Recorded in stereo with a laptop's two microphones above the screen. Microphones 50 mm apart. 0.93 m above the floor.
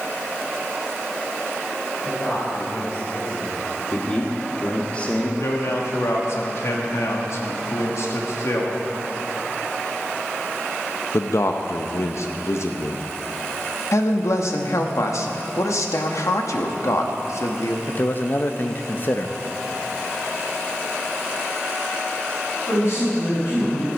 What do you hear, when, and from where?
2.0 s a man speaking: 45° left (ahead or behind), 3.5 m
3.9 s a man speaking: 25° left (ahead or behind), 1.7 m
5.4 s a man speaking: 65° left (ahead or behind), 1.9 m
11.1 s a man speaking: 65° left (ahead or behind), 0.6 m
13.9 s a man speaking: 75° left (ahead or behind), 1.2 m
17.9 s a man speaking: 40° left (ahead or behind), 0.8 m
22.7 s a man speaking: 80° left, 4.5 m